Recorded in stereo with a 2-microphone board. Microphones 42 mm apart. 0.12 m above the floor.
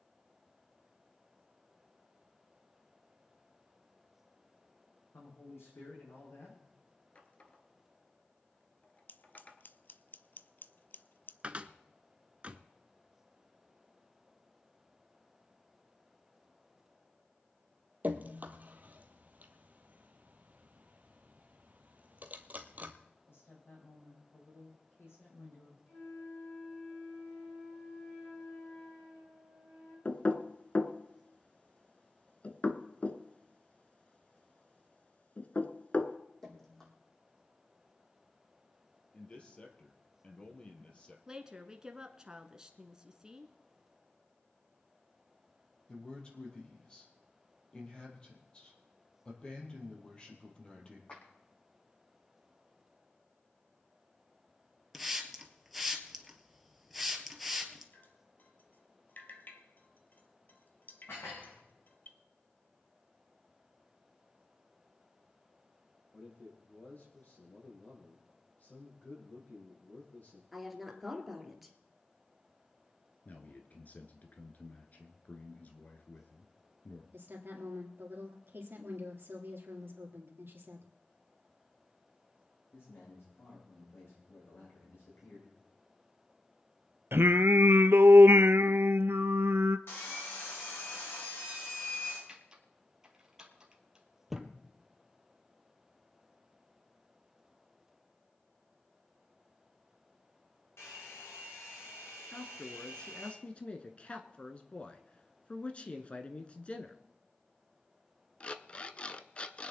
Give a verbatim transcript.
on the Holy Spirit and all that. Just have that moment, a little casement window. In this sector, and only in this sector. Later, we give up childish things, you see. The words were these: inhabitants, abandon the worship of Nardik. But if it was for some other lover, some good-looking, worthless... I have not thought about it. Now he had consented to come to Matching, bringing his wife with him. Nor just at that moment, the little casement window of Sylvia's room was opened, and she said, "This man is far from the place where the latter had disappeared." Afterwards, he asked me to make a cap for his boy, for which he invited me to dinner.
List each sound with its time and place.
5.1 s a man speaking: 75° left (ahead or behind), 6 m
7.2 s a running tap: 35° left (ahead or behind), 1.4 m
9.1 s scissors: 50° left (ahead or behind), 0.6 m
11.4 s a cupboard door: 30° right (ahead or behind), 0.8 m
18.0 s dripping: 40° right (ahead or behind), 1.4 m
23.3 s a woman speaking: 65° left (ahead or behind), 6.5 m
25.9 s a flute: 80° left, 7 m
30.1 s knocking: 35° left (ahead or behind), 0.8 m
36.4 s dripping: 10° left (ahead or behind), 4.5 m
39.1 s a man speaking: 30° left (ahead or behind), 2.5 m
41.3 s a woman speaking: 15° right (ahead or behind), 1.1 m
45.9 s a man speaking: 20° left (ahead or behind), 3.5 m
51.1 s a clap: 30° left (ahead or behind), 5.5 m
54.9 s a hiss: centre (ahead or behind), 1.5 m
57.9 s dripping: 50° left (ahead or behind), 1.2 m
61.1 s dishes clattering: 80° left, 8 m
66.1 s a man speaking: 40° left (ahead or behind), 5.5 m
70.5 s a woman speaking: centre (ahead or behind), 2.5 m
73.2 s a man speaking: 40° left (ahead or behind), 1.4 m
77.1 s a woman speaking: 60° right (ahead or behind), 3 m
82.7 s a man speaking: 70° left (ahead or behind), 9 m
87.1 s singing: 65° right (ahead or behind), 0.5 m
89.9 s sawing: 65° left (ahead or behind), 7 m
92.3 s typing on a keyboard: 20° right (ahead or behind), 2.5 m
94.3 s a thud: centre (ahead or behind), 1.4 m
100.8 s a hair dryer: 75° left (ahead or behind), 6 m
102.3 s a man speaking: 30° left (ahead or behind), 1.1 m
108.4 s an alarm clock: 30° left (ahead or behind), 0.6 m